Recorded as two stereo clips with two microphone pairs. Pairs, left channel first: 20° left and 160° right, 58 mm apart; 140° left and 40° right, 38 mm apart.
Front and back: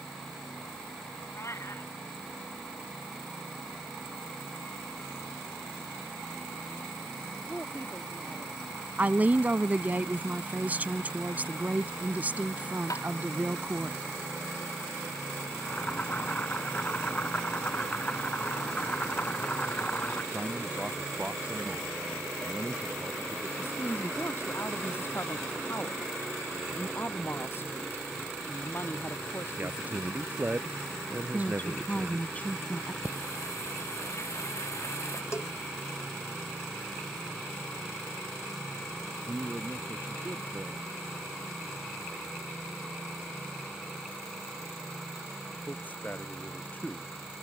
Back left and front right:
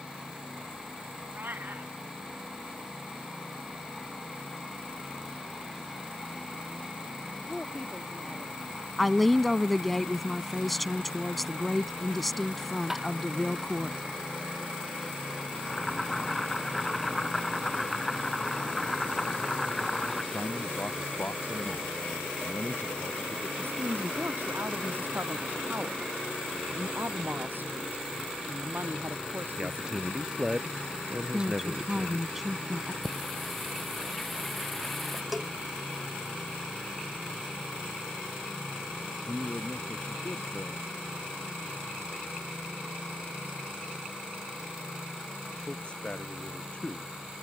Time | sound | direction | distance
1.3 | a cat meowing | 15° right | ?
7.5 | a woman speaking | 70° left | ?
9.0 | a woman speaking | 135° right | ?
12.9 | tapping | 40° left | ?
15.6 | boiling | 65° left | ?
20.3 | a man speaking | 135° left | ?
23.6 | a woman speaking | 25° right | ?
29.6 | a man speaking | 100° right | ?
31.3 | a woman speaking | 40° left | ?
33.0 | singing | 55° left | ?
35.3 | a bell | 50° left | ?
39.3 | a man speaking | 155° left | ?
45.7 | a man speaking | 80° left | ?